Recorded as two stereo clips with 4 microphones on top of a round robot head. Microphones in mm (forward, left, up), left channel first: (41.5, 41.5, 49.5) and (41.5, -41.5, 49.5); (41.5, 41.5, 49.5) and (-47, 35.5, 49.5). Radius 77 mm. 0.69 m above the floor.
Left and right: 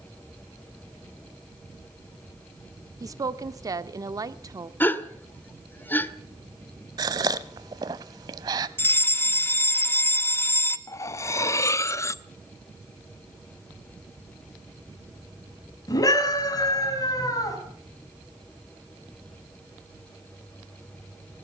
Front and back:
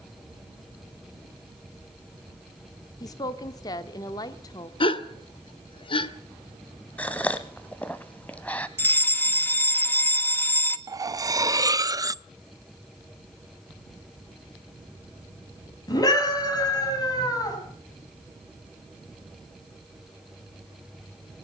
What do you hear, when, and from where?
3.0 s a woman speaking: 45° right, 1.4 m
4.8 s a gasp: 25° left, 1.6 m
7.0 s a gasp: 75° right, 0.6 m
8.8 s a fire alarm: 55° left, 1.8 m
10.9 s cutlery clinking: 140° left, 0.6 m
15.9 s a scream: 45° left, 7 m